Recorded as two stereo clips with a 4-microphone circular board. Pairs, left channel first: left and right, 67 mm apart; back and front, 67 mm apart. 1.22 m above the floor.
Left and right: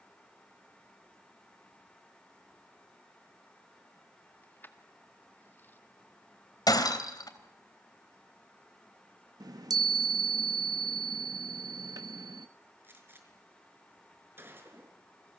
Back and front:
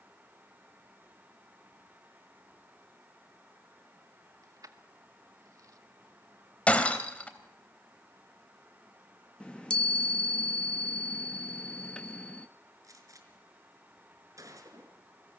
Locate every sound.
4.4 s keys jangling: 30° left, 2.0 m
6.7 s breaking glass: 110° left, 3 m
9.4 s a chime: 105° right, 1.0 m
12.8 s a gunshot: 35° right, 5 m